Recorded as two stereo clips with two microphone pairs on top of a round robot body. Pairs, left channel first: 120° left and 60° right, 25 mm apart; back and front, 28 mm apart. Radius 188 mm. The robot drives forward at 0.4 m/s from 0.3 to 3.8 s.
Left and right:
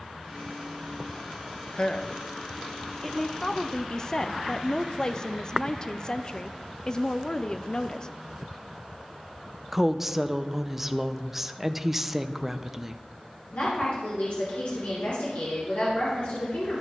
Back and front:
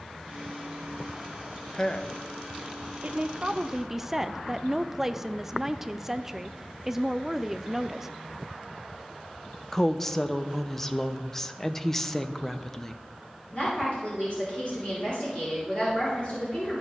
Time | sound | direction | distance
1.7 | a man speaking | 135° left | 0.7 m
3.0 | a woman speaking | 35° left | 0.7 m
9.7 | a woman speaking | 110° right | 0.7 m
13.5 | a woman speaking | 130° left | 3 m